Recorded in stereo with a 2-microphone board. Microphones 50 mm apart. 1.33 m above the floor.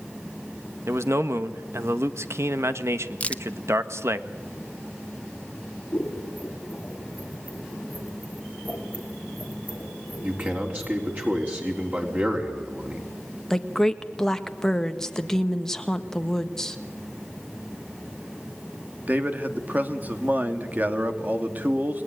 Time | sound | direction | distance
0.9 | a man speaking | 65° right (ahead or behind) | 1.5 m
3.2 | a crack | 25° left (ahead or behind) | 1.0 m
5.9 | scissors | 35° left (ahead or behind) | 3.5 m
10.2 | a man speaking | 40° right (ahead or behind) | 3.5 m
13.5 | a woman speaking | 10° left (ahead or behind) | 1.6 m
19.1 | a man speaking | 35° right (ahead or behind) | 2 m